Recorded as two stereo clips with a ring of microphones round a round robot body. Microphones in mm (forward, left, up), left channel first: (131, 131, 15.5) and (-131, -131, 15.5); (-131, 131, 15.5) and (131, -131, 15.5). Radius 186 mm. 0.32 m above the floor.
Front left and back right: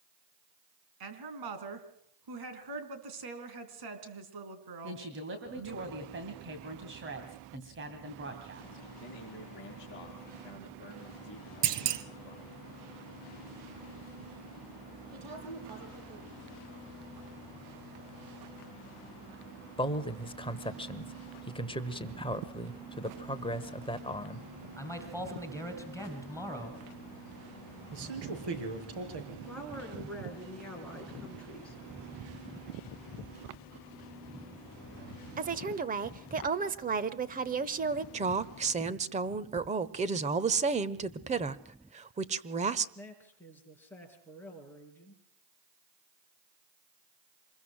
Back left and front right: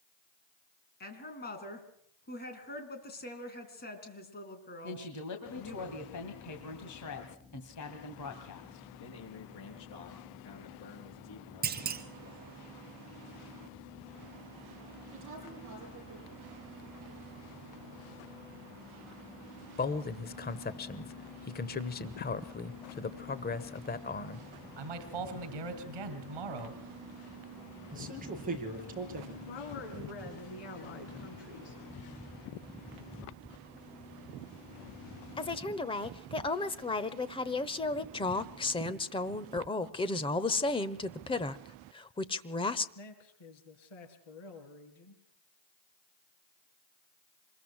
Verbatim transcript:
And her mother, who had heard what the sailor had said to his little girl. Then she deliberately tore the offending paper into shreds and scattered them broadcast. Getting branched off down the burn with deep. Bold in his conceptions, he contributed powerfully to the progress of that arm. I might fall from the garret again tomorrow. The central figure of Toltec. Well, we're in red in the Allied countries. As I turned away, they almost collided with Hideyoshi Olik. Chalk, sandstone, or oak, it is all the same to the Pittock, which rasped. Next is the sarsaparilla region.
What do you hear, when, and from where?
1.0 s a woman speaking: 160° right, 4 m
4.8 s a woman speaking: 170° left, 2.5 m
9.0 s a man speaking: 110° left, 4 m
11.6 s a clunk: 110° right, 1.5 m
15.1 s a woman speaking: 105° right, 9 m
19.8 s a man speaking: 105° left, 1.1 m
24.8 s a man speaking: 55° right, 2.5 m
27.9 s a man speaking: 115° right, 5.5 m
29.5 s a woman speaking: 130° left, 3.5 m
35.4 s a woman speaking: 165° right, 1.0 m
38.1 s a woman speaking: 170° right, 0.9 m
43.0 s a man speaking: 130° left, 5.5 m